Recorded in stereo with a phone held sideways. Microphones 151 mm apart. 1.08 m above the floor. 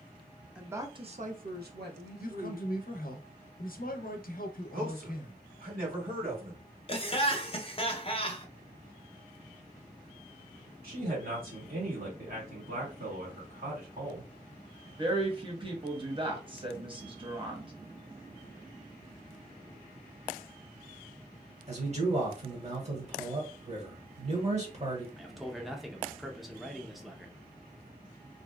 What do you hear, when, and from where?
0.6 s a woman speaking: 5° right (ahead or behind), 0.6 m; by 2.7 s 70° right (ahead or behind), 1.1 m
2.2 s a man speaking: 60° left (ahead or behind), 0.6 m
4.7 s a man speaking: 60° right (ahead or behind), 1.3 m
6.9 s laughter: 35° left (ahead or behind), 0.7 m
10.8 s a man speaking: 65° right (ahead or behind), 1.6 m
15.0 s a woman speaking: 30° right (ahead or behind), 0.8 m
21.7 s a man speaking: 40° right (ahead or behind), 1.2 m
25.2 s a man speaking: centre (ahead or behind), 0.6 m